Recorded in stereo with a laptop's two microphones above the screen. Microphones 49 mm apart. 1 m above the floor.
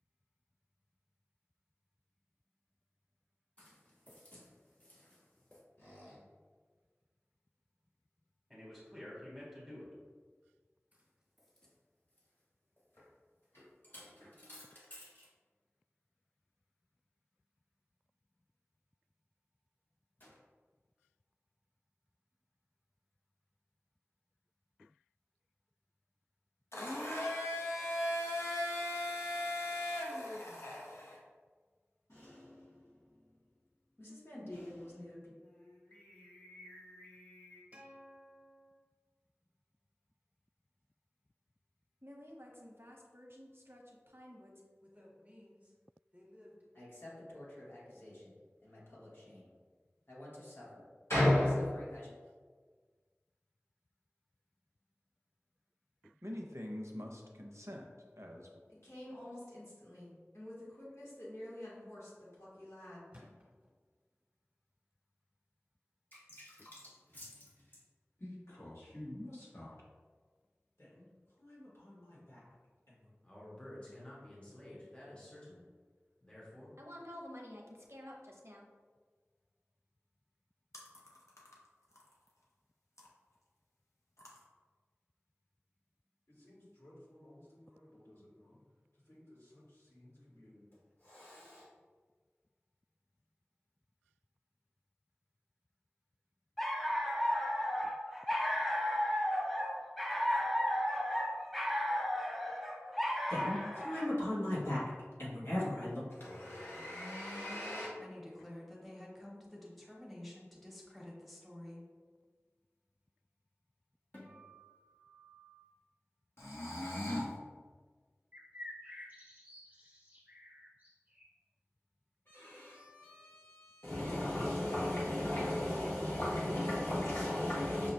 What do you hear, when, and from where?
3.6 s footsteps: 30° left (ahead or behind), 1.3 m
5.8 s a squeak: 65° left (ahead or behind), 2.0 m
8.5 s a man speaking: centre (ahead or behind), 0.8 m
10.9 s footsteps: 30° right (ahead or behind), 1.1 m; by 14.4 s 65° left (ahead or behind), 3.5 m
13.8 s a dropped coin: 45° left (ahead or behind), 1.3 m
20.2 s a gunshot: 45° left (ahead or behind), 1.4 m
26.7 s a blender: 60° left (ahead or behind), 0.6 m
32.1 s a rattle: 70° left (ahead or behind), 1.9 m
34.0 s a woman speaking: 50° left (ahead or behind), 0.9 m
35.4 s singing: 40° left (ahead or behind), 0.6 m
37.7 s a guitar: 30° right (ahead or behind), 0.8 m
42.0 s a woman speaking: 55° right (ahead or behind), 0.7 m
44.8 s a woman speaking: 35° right (ahead or behind), 0.9 m
46.8 s a man speaking: 50° left (ahead or behind), 1.2 m
51.1 s a door slam: 65° left (ahead or behind), 1.4 m
56.2 s a man speaking: 75° right (ahead or behind), 0.5 m
58.7 s a woman speaking: 75° left (ahead or behind), 1.1 m
63.1 s a thud: 30° right (ahead or behind), 1.1 m
66.1 s dripping: 50° left (ahead or behind), 1.5 m
68.2 s a man speaking: 70° left (ahead or behind), 1.4 m
70.8 s a woman speaking: 60° left (ahead or behind), 1.5 m
73.2 s a man speaking: 25° left (ahead or behind), 0.7 m
76.8 s a woman speaking: 65° right (ahead or behind), 0.6 m
80.7 s chewing: 90° left, 0.6 m
86.3 s a man speaking: 75° left (ahead or behind), 1.8 m
90.7 s a hiss: 50° left (ahead or behind), 1.4 m
96.6 s a dog barking: 5° left (ahead or behind), 0.5 m
103.3 s a woman speaking: 60° left (ahead or behind), 1.2 m
106.1 s a blender: 50° left (ahead or behind), 0.6 m
108.0 s a woman speaking: centre (ahead or behind), 1.0 m
114.1 s a guitar: 40° left (ahead or behind), 1.5 m
116.4 s snoring: 60° left (ahead or behind), 0.8 m
118.3 s a bird: 35° right (ahead or behind), 1.0 m
122.2 s a violin: 45° left (ahead or behind), 0.7 m
123.8 s boiling: 55° left (ahead or behind), 1.2 m